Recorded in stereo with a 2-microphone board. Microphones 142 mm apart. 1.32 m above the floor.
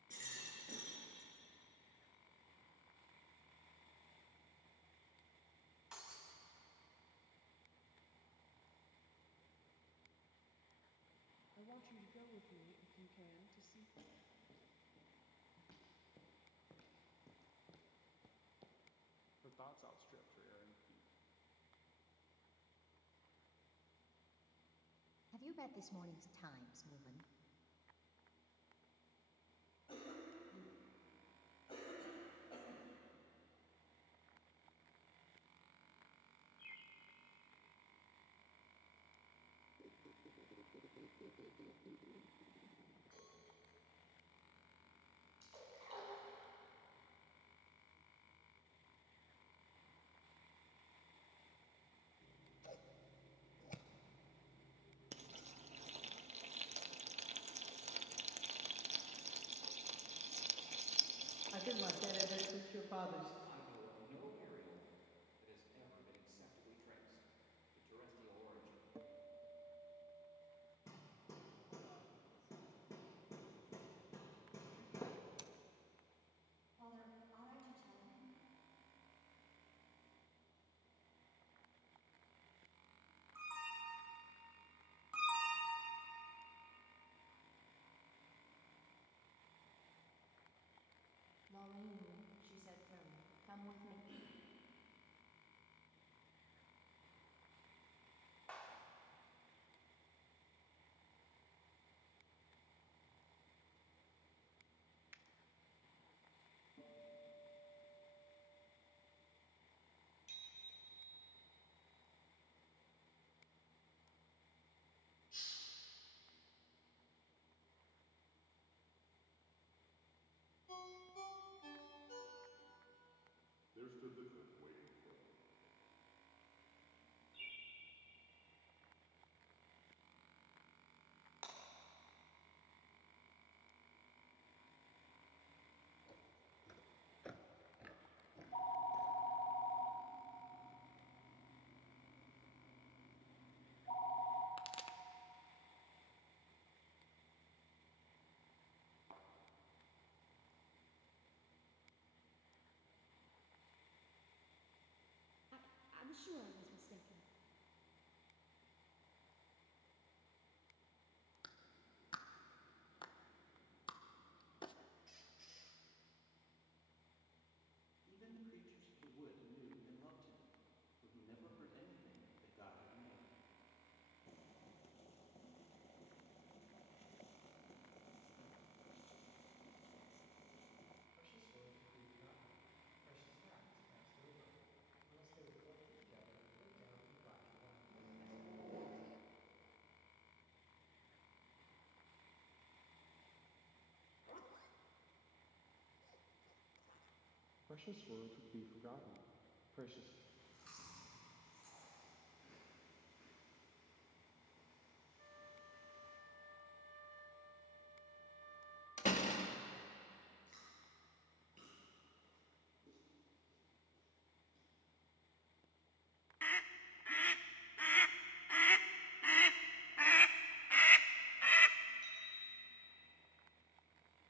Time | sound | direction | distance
0.1 | a rattle | 75° right (ahead or behind) | 4.5 m
5.9 | breaking glass | 5° right (ahead or behind) | 5.5 m
11.6 | a woman speaking | 80° left | 1.3 m
14.0 | footsteps | 35° left (ahead or behind) | 6.5 m
19.4 | a man speaking | 35° left (ahead or behind) | 1.0 m
25.3 | a woman speaking | 25° left (ahead or behind) | 1.1 m
29.9 | a cough | 40° left (ahead or behind) | 7 m
36.6 | a bird | 85° left | 1.9 m
39.8 | a squeak | 5° right (ahead or behind) | 0.6 m
43.1 | a cowbell | 90° right | 8 m
45.4 | a splash | 45° right (ahead or behind) | 7 m
52.2 | scissors | 65° left (ahead or behind) | 1.1 m
55.1 | frying | 55° right (ahead or behind) | 0.5 m
61.5 | a man speaking | 10° right (ahead or behind) | 1.7 m
63.4 | a man speaking | 80° right | 4 m
69.0 | a guitar | 20° right (ahead or behind) | 0.6 m
70.9 | hammering | 20° left (ahead or behind) | 1.6 m
75.4 | scissors | 30° right (ahead or behind) | 0.7 m
76.8 | a woman speaking | 35° right (ahead or behind) | 9 m
83.3 | an alarm | 20° right (ahead or behind) | 4.5 m
85.1 | an alarm | 10° right (ahead or behind) | 3 m
91.5 | a woman speaking | 15° right (ahead or behind) | 2.5 m
94.1 | throat clearing | 40° right (ahead or behind) | 9 m
98.5 | a clap | 10° left (ahead or behind) | 2.5 m
105.1 | a finger snap | 15° right (ahead or behind) | 0.7 m
106.8 | a guitar | 70° left (ahead or behind) | 5 m
110.3 | a bicycle bell | 50° left (ahead or behind) | 6 m
115.3 | a hiss | 80° left | 5.5 m
120.7 | a ringtone | 80° left | 3 m
123.8 | a man speaking | 45° right (ahead or behind) | 3.5 m
127.3 | a bird | 5° right (ahead or behind) | 5.5 m
131.4 | breaking glass | 15° right (ahead or behind) | 3 m
136.1 | footsteps | 40° left (ahead or behind) | 1.7 m
138.3 | a phone ringing | 70° left (ahead or behind) | 1.8 m
144.6 | a pop | 40° left (ahead or behind) | 0.8 m
149.1 | a thud | 65° right (ahead or behind) | 2.5 m
155.5 | a woman speaking | 45° right (ahead or behind) | 1.1 m
161.4 | a clap | 35° left (ahead or behind) | 0.9 m
165.1 | a squeak | 5° right (ahead or behind) | 4 m
168.1 | a man speaking | 30° left (ahead or behind) | 3 m
174.3 | boiling | 50° left (ahead or behind) | 1.0 m
181.2 | a man speaking | 10° right (ahead or behind) | 7.5 m
187.9 | a microwave | 85° right | 1.2 m
194.2 | a zipper | 70° left (ahead or behind) | 1.0 m
197.7 | a man speaking | 10° right (ahead or behind) | 1.3 m
200.3 | chewing | 10° left (ahead or behind) | 7.5 m
205.2 | a flute | 55° right (ahead or behind) | 1.7 m
209.0 | a door slam | 65° left (ahead or behind) | 1.3 m
210.5 | chewing | 65° right (ahead or behind) | 8 m
216.4 | a scream | 10° left (ahead or behind) | 0.7 m
222.0 | a bicycle bell | 30° right (ahead or behind) | 6.5 m